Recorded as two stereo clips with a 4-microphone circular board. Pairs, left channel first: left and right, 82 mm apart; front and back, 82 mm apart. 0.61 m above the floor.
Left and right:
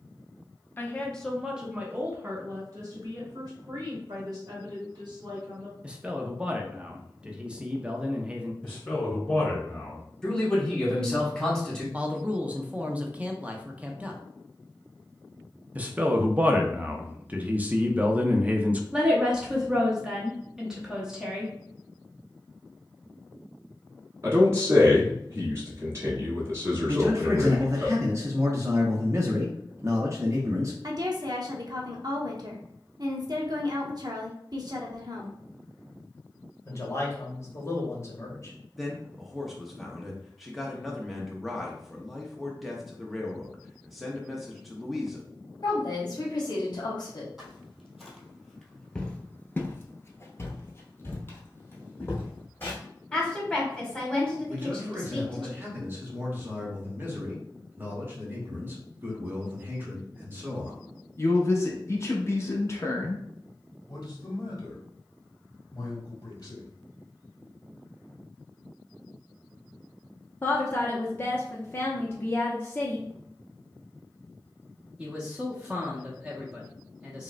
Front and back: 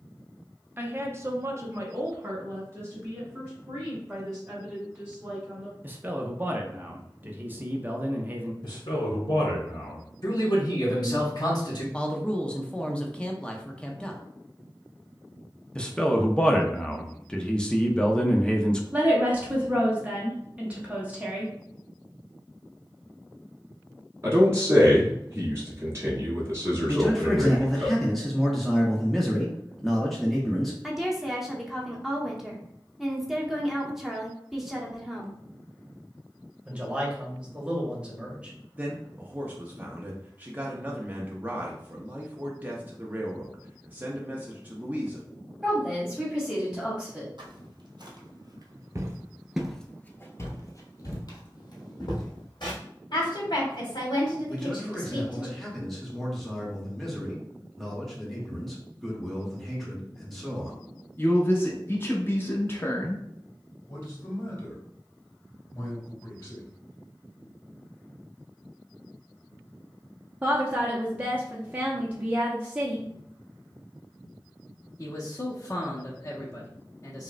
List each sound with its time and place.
0.8 s a woman speaking: 135° left, 0.7 m; by 5.7 s 115° right, 2.5 m
5.8 s a man speaking: 150° right, 0.6 m
8.6 s a man speaking: 15° left, 1.4 m
10.2 s a man speaking: 15° left, 1.8 m
11.9 s a man speaking: 50° right, 0.6 m
15.8 s a man speaking: 60° right, 0.5 m
18.9 s a woman speaking: 155° right, 1.1 m
24.2 s a man speaking: 135° right, 1.6 m
26.9 s a man speaking: 85° right, 0.6 m
30.8 s a woman speaking: 95° right, 0.9 m
36.6 s a man speaking: 110° left, 1.1 m
38.8 s a man speaking: 175° right, 0.5 m
45.6 s a woman speaking: 95° left, 1.2 m
47.4 s footsteps: 170° right, 1.5 m; by 52.8 s 25° left, 2 m
53.1 s a woman speaking: 15° left, 1.6 m
54.5 s a man speaking: 85° right, 1.3 m
61.2 s a man speaking: 50° left, 0.8 m
63.9 s a man speaking: 60° left, 2 m
70.4 s a woman speaking: 130° left, 0.6 m
75.0 s a man speaking: 15° right, 0.8 m